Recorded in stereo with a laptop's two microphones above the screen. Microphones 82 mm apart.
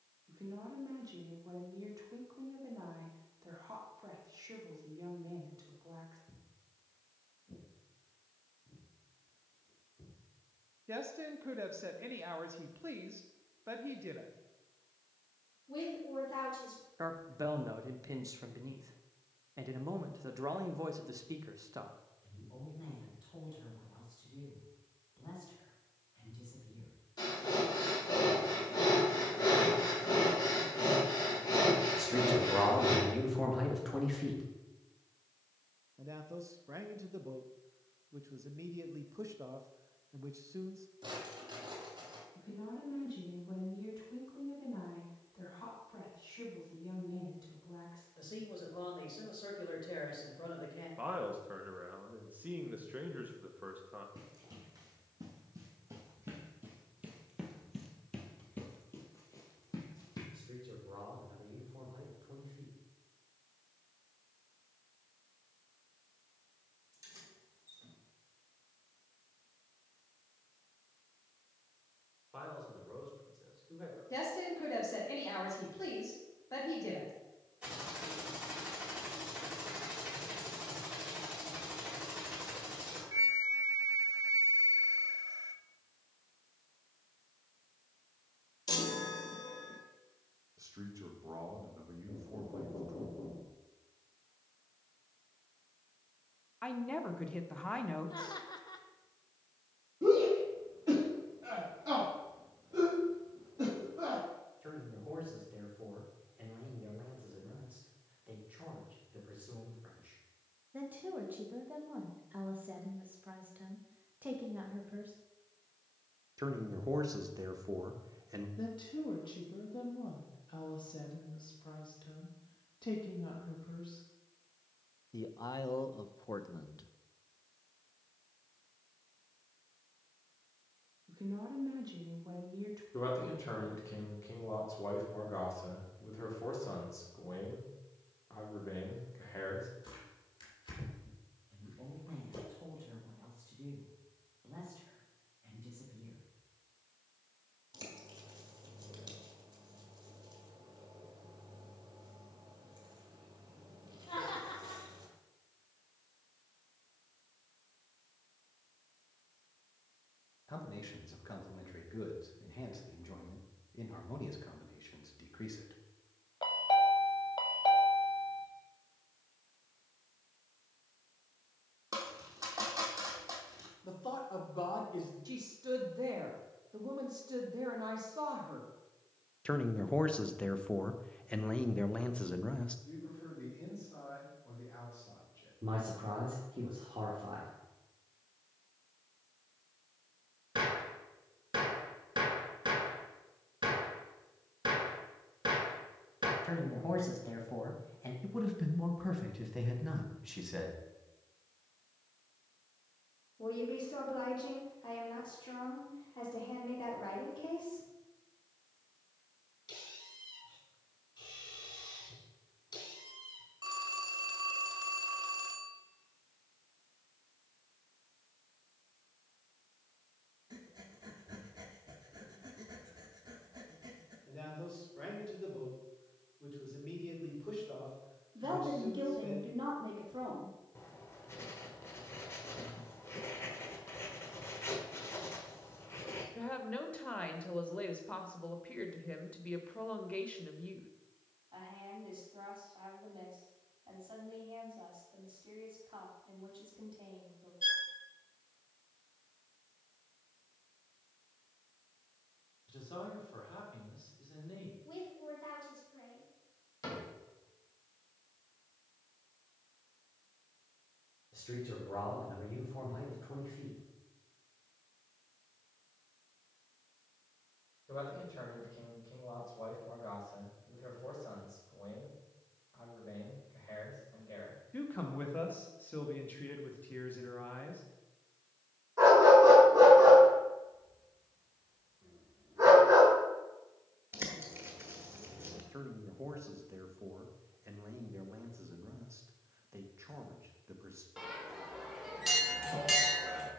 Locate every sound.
0.3 s a woman speaking: 45° right (ahead or behind), 2 m
6.3 s footsteps: 20° left (ahead or behind), 1.4 m; by 10.1 s 70° left (ahead or behind), 3 m
10.9 s a woman speaking: 30° right (ahead or behind), 0.7 m
15.7 s a woman speaking: 60° left (ahead or behind), 3.5 m
17.0 s a man speaking: 45° right (ahead or behind), 0.6 m
22.2 s a woman speaking: 60° left (ahead or behind), 4 m
27.2 s breathing: 55° left (ahead or behind), 3 m
32.0 s a man speaking: centre (ahead or behind), 2 m
36.0 s a man speaking: 40° right (ahead or behind), 0.6 m
41.0 s a drawer: 65° right (ahead or behind), 1.6 m
42.4 s a woman speaking: 60° left (ahead or behind), 4 m
48.2 s a man speaking: 65° left (ahead or behind), 1.9 m
51.0 s a man speaking: 20° right (ahead or behind), 1.3 m
54.1 s running footsteps: 50° right (ahead or behind), 3 m; by 60.2 s 55° left (ahead or behind), 2 m
60.3 s a man speaking: 75° right (ahead or behind), 2.5 m
66.9 s keys jangling: 40° right (ahead or behind), 3 m
72.3 s a man speaking: centre (ahead or behind), 3.5 m
74.1 s a woman speaking: 40° left (ahead or behind), 3 m
77.6 s typing on a keyboard: 15° right (ahead or behind), 4 m
83.1 s a flute: 40° right (ahead or behind), 0.6 m
88.7 s a chime: 50° left (ahead or behind), 0.8 m
90.6 s a man speaking: 40° right (ahead or behind), 1.5 m
92.1 s knocking: 75° left (ahead or behind), 2 m
96.6 s a woman speaking: 10° left (ahead or behind), 0.6 m
98.1 s laughter: 55° left (ahead or behind), 0.8 m
100.0 s a shout: 35° right (ahead or behind), 3 m
104.6 s a man speaking: 20° right (ahead or behind), 3.5 m
110.7 s a woman speaking: 20° right (ahead or behind), 1.7 m
116.4 s a man speaking: 50° right (ahead or behind), 0.6 m
118.6 s a woman speaking: 70° left (ahead or behind), 1.6 m
125.1 s a man speaking: 50° left (ahead or behind), 0.5 m
131.1 s a woman speaking: 50° right (ahead or behind), 1.6 m
132.9 s a man speaking: 40° left (ahead or behind), 2.5 m
139.8 s tearing paper: 75° left (ahead or behind), 3 m
141.5 s a woman speaking: 30° right (ahead or behind), 1.8 m
147.7 s a bird: 65° right (ahead or behind), 1.3 m
154.1 s laughter: 70° left (ahead or behind), 1.4 m
160.5 s a man speaking: 50° left (ahead or behind), 1.3 m
166.4 s a chime: 65° left (ahead or behind), 0.7 m
171.9 s a dropped coin: 45° right (ahead or behind), 1.4 m
173.8 s a man speaking: 65° left (ahead or behind), 1.2 m
175.2 s a woman speaking: 55° right (ahead or behind), 1.7 m
179.4 s a man speaking: 15° left (ahead or behind), 0.7 m
182.8 s a man speaking: 35° left (ahead or behind), 3.5 m
185.6 s a man speaking: 90° right, 1.2 m
190.6 s a gunshot: 80° right, 2.5 m
196.4 s a man speaking: 40° left (ahead or behind), 1.3 m
198.2 s a man speaking: 5° right (ahead or behind), 1.0 m
203.4 s a woman speaking: 65° left (ahead or behind), 2.5 m
209.7 s a squeak: 65° left (ahead or behind), 3 m
213.6 s a phone ringing: 55° right (ahead or behind), 0.7 m
220.5 s breathing: 55° right (ahead or behind), 0.9 m
224.3 s a man speaking: 10° left (ahead or behind), 3.5 m
228.3 s a woman speaking: 65° right (ahead or behind), 2.5 m
230.8 s writing: 30° left (ahead or behind), 1.0 m
236.3 s a woman speaking: 15° left (ahead or behind), 0.7 m
241.5 s a woman speaking: 85° right, 2.5 m
247.6 s a violin: 75° right (ahead or behind), 1.6 m
252.7 s a man speaking: 75° left (ahead or behind), 1.8 m
254.8 s a woman speaking: 60° left (ahead or behind), 3 m
256.8 s a cupboard door: 50° left (ahead or behind), 3 m
261.3 s a man speaking: 50° left (ahead or behind), 3 m
267.9 s a man speaking: 45° left (ahead or behind), 4.5 m
274.7 s a man speaking: 25° left (ahead or behind), 1.6 m
279.0 s a dog barking: 40° right (ahead or behind), 3 m
284.1 s a bird: 30° right (ahead or behind), 0.8 m
285.7 s a man speaking: 35° right (ahead or behind), 1.2 m
291.2 s a bell: centre (ahead or behind), 1.9 m